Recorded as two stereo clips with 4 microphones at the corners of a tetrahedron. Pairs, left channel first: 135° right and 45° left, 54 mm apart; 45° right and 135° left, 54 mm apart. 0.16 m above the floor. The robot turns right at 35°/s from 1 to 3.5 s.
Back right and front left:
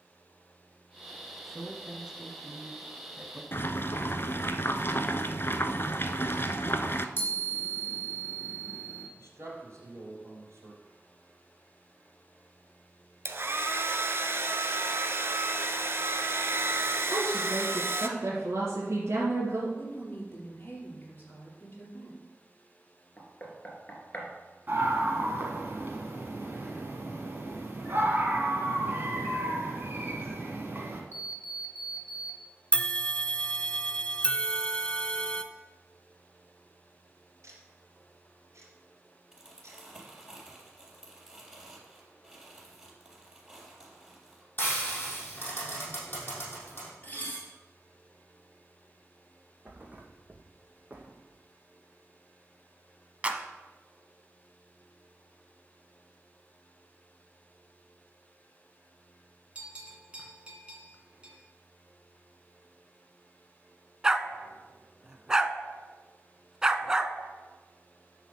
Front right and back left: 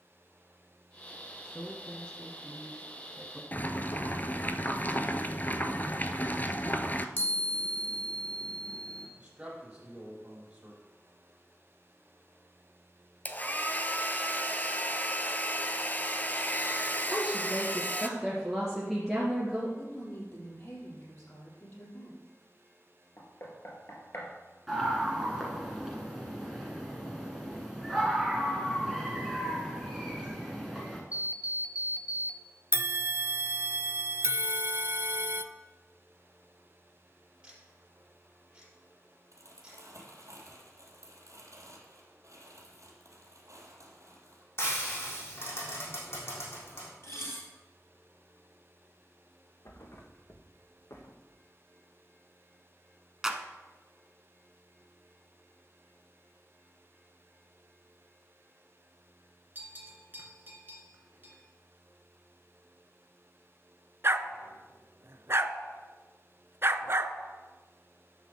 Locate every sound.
1.4 s a man speaking: 45° right, 1.1 m; by 3.4 s 25° left, 1.1 m
3.5 s boiling: 95° right, 0.6 m
7.2 s a chime: 90° right, 3 m
9.2 s a man speaking: 75° left, 4 m
13.2 s a hair dryer: 10° left, 0.7 m
17.1 s a woman speaking: 55° left, 2.5 m
19.8 s a woman speaking: 85° right, 4 m
23.2 s knocking: 75° right, 2 m
24.7 s a scream: 50° left, 1.6 m
31.1 s an alarm clock: 165° right, 1.1 m
32.7 s a bell: 160° left, 0.6 m
37.4 s ticking: 65° left, 3.5 m
39.3 s crumpling: 120° left, 3.5 m
44.6 s frying: 85° right, 4 m
47.0 s dishes clattering: 80° right, 2.5 m
49.6 s a thud: 15° right, 2.0 m
53.2 s a clap: 70° left, 0.8 m
59.5 s a bell: 100° left, 2 m
64.0 s a dog barking: 120° left, 0.5 m